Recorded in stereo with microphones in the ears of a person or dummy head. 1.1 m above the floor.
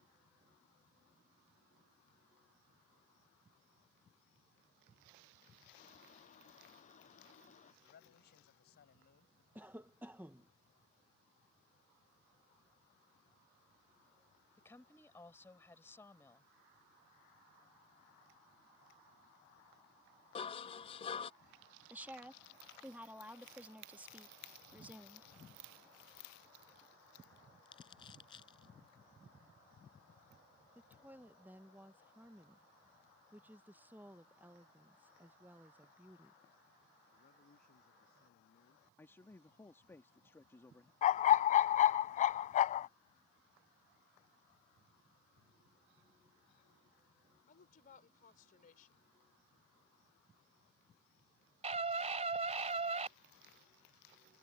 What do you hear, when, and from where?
5.8 s boiling: 30° left (ahead or behind)
7.8 s a man speaking: 45° left (ahead or behind)
9.6 s a cough: 10° right (ahead or behind)
14.6 s a woman speaking: 15° left (ahead or behind)
20.4 s dishes clattering: 35° left (ahead or behind)
21.9 s a woman speaking: centre (ahead or behind)
27.6 s crumpling: 35° left (ahead or behind)
30.8 s a woman speaking: 15° right (ahead or behind)
37.1 s a man speaking: 40° left (ahead or behind)
39.0 s a man speaking: 5° left (ahead or behind)
41.0 s a dog barking: 35° left (ahead or behind)
47.5 s a woman speaking: 50° left (ahead or behind)
51.6 s a scream: 30° right (ahead or behind)